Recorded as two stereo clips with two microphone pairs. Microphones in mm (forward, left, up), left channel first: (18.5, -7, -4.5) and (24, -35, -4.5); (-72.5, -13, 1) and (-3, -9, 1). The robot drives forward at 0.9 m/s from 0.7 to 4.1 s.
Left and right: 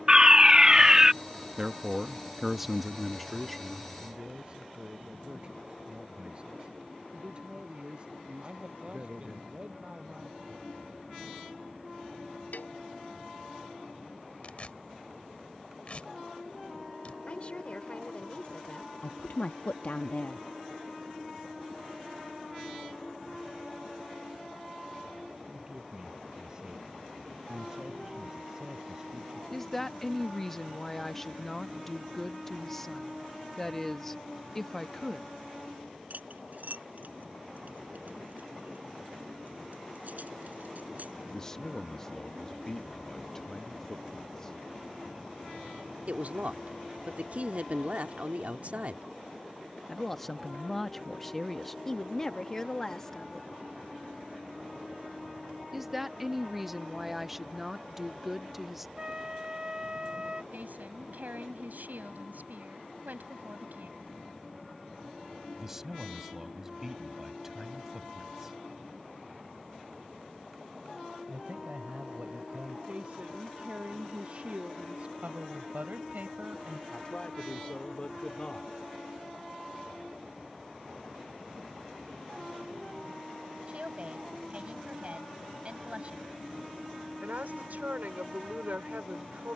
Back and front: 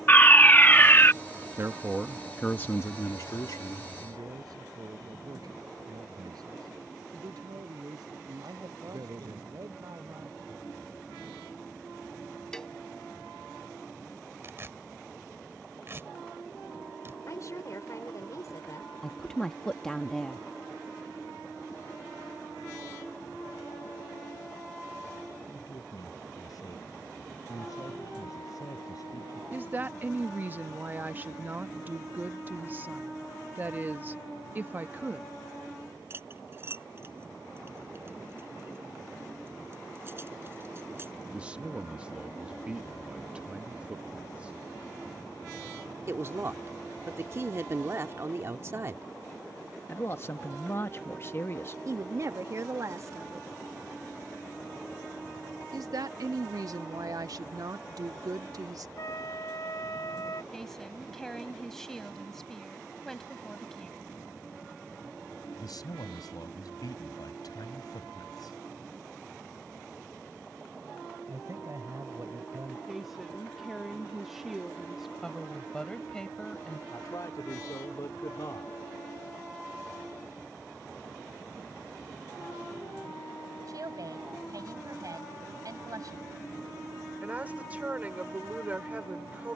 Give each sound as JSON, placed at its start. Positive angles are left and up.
{"t": 0.1, "sound": "a fire alarm", "azimuth_deg": -130}
{"t": 1.6, "sound": "a man speaking", "azimuth_deg": -25}
{"t": 4.0, "sound": "a man speaking", "azimuth_deg": -20}
{"t": 8.4, "sound": "a man speaking", "azimuth_deg": -25}
{"t": 12.5, "sound": "a cowbell", "azimuth_deg": 105}
{"t": 14.4, "sound": "tearing paper", "azimuth_deg": 55}
{"t": 17.3, "sound": "a woman speaking", "azimuth_deg": 150}
{"t": 19.0, "sound": "a woman speaking", "azimuth_deg": 110}
{"t": 25.5, "sound": "a man speaking", "azimuth_deg": -145}
{"t": 29.5, "sound": "a woman speaking", "azimuth_deg": 30}
{"t": 36.1, "sound": "cutlery clinking", "azimuth_deg": -50}
{"t": 41.3, "sound": "a man speaking", "azimuth_deg": 55}
{"t": 46.1, "sound": "a woman speaking", "azimuth_deg": -45}
{"t": 49.9, "sound": "a man speaking", "azimuth_deg": -175}
{"t": 51.9, "sound": "a woman speaking", "azimuth_deg": 30}
{"t": 55.7, "sound": "a woman speaking", "azimuth_deg": 0}
{"t": 59.0, "sound": "a flute", "azimuth_deg": -140}
{"t": 60.5, "sound": "a woman speaking", "azimuth_deg": -95}
{"t": 65.6, "sound": "a man speaking", "azimuth_deg": -155}
{"t": 71.3, "sound": "a man speaking", "azimuth_deg": -40}
{"t": 72.9, "sound": "a woman speaking", "azimuth_deg": -85}
{"t": 75.2, "sound": "a woman speaking", "azimuth_deg": -95}
{"t": 76.9, "sound": "a man speaking", "azimuth_deg": 155}
{"t": 83.7, "sound": "a woman speaking", "azimuth_deg": -30}
{"t": 87.2, "sound": "a woman speaking", "azimuth_deg": -65}